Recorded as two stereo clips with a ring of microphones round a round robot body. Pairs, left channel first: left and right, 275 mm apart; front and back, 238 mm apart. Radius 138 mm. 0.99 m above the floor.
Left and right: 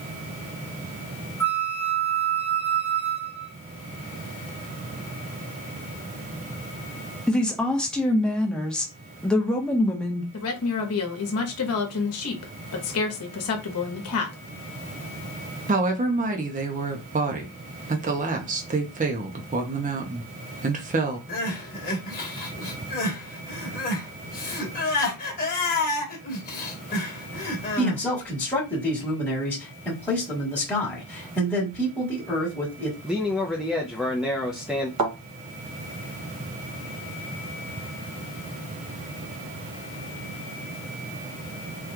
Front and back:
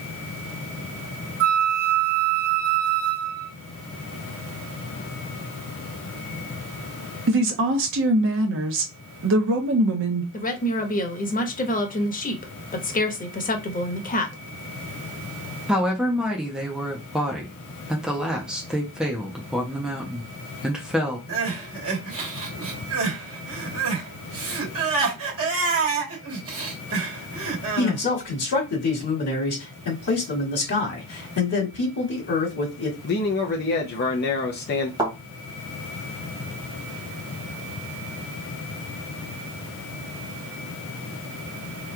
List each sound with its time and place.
1.4 s a flute: 170° left, 0.8 m
7.3 s a woman speaking: 175° left, 0.8 m
10.3 s a woman speaking: 55° left, 1.0 m
15.7 s a woman speaking: 95° right, 0.6 m
21.3 s crying: 150° left, 1.3 m
27.8 s a man speaking: 10° left, 1.4 m
33.0 s a man speaking: 5° right, 0.5 m
35.0 s a thud: 105° right, 1.7 m